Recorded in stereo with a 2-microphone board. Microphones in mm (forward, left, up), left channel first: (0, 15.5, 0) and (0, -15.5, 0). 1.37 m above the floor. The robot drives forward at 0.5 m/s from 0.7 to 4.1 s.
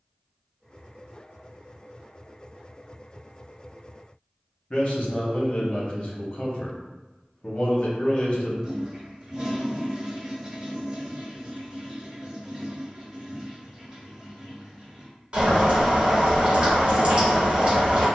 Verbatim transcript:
Stress is not limited by physical comfort. For one of the earliest of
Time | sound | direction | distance
4.7 | a man speaking | 35° left (ahead or behind) | 0.9 m
8.6 | a toilet flushing | 30° right (ahead or behind) | 0.8 m
15.3 | boiling | 30° right (ahead or behind) | 1.6 m